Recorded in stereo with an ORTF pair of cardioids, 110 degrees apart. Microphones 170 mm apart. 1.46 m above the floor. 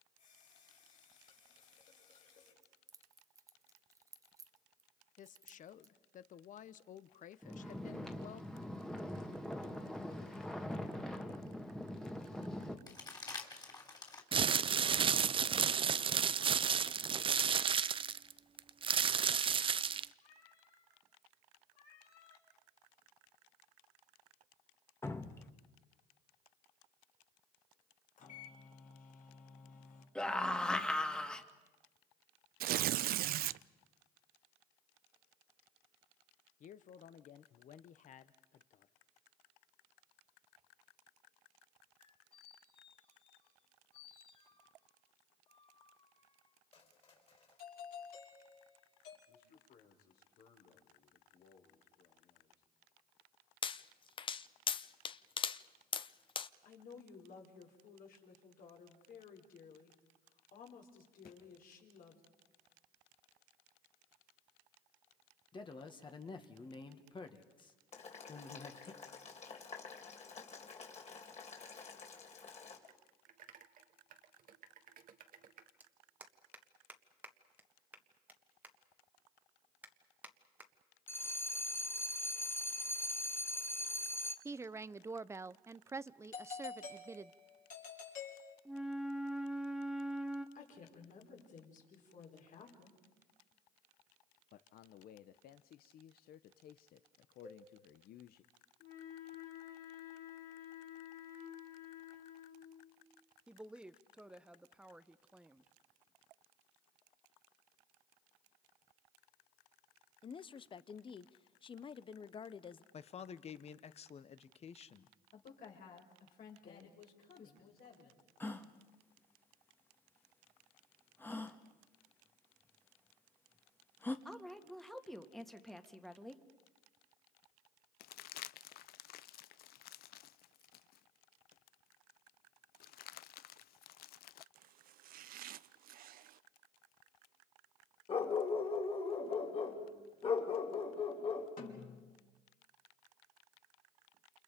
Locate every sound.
0.2 s a running tap: 50° left, 5 m
2.6 s keys jangling: 20° right, 1.0 m
5.2 s a woman speaking: 50° left, 0.9 m
7.4 s snoring: 5° left, 1.8 m
12.9 s crumpling: 25° left, 3.5 m
14.3 s crumpling: 30° right, 0.5 m
20.2 s a cat meowing: 60° left, 5 m
25.0 s dripping: 15° left, 1.6 m
28.2 s a microwave: 50° left, 3 m
30.1 s a scream: 5° left, 2.5 m
32.6 s tearing paper: 65° right, 0.5 m
36.6 s a man speaking: 50° left, 0.8 m
42.0 s a squeak: 35° left, 4.5 m
47.6 s a doorbell: 65° left, 7 m
49.3 s a man speaking: 70° left, 5.5 m
53.6 s a pop: 30° left, 0.7 m
56.6 s a woman speaking: 55° left, 4 m
61.2 s a thud: 65° left, 3 m
65.5 s a man speaking: 30° left, 1.8 m
67.9 s boiling: 40° left, 3.5 m
72.9 s typing on a keyboard: 55° right, 1.4 m
75.8 s a clap: 10° right, 1.6 m
81.1 s a bell: 15° left, 1.3 m
84.5 s a woman speaking: 15° right, 0.5 m
86.3 s a doorbell: 50° left, 4 m
88.7 s a flute: 5° right, 1.5 m
90.5 s a woman speaking: 50° left, 4.5 m
94.5 s a man speaking: 65° left, 0.8 m
97.4 s a cowbell: 50° left, 4 m
98.8 s a flute: 60° left, 4.5 m
103.5 s a woman speaking: 5° right, 0.9 m
110.2 s a woman speaking: 30° left, 0.8 m
112.9 s a man speaking: 40° left, 1.0 m
115.3 s a woman speaking: 55° left, 5.5 m
116.6 s a man speaking: 65° left, 5.5 m
118.4 s a gasp: 10° left, 1.6 m
124.2 s a woman speaking: straight ahead, 1.9 m
128.0 s crumpling: 65° left, 0.5 m
134.6 s chopping: 60° right, 0.6 m
138.1 s a dog barking: 35° left, 3.5 m
141.6 s a snare drum: 55° left, 6 m